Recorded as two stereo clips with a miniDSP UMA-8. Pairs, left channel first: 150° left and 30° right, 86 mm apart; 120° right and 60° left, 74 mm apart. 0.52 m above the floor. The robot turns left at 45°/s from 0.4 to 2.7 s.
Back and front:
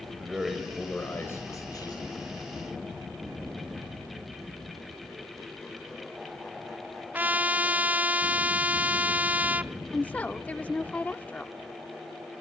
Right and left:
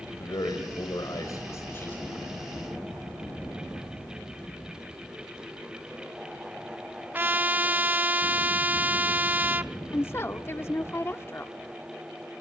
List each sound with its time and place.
0.2 s a man speaking: 115° right, 3 m; by 2.2 s 165° left, 3 m
7.1 s a trumpet: 20° left, 0.6 m
9.9 s a woman speaking: 150° right, 0.9 m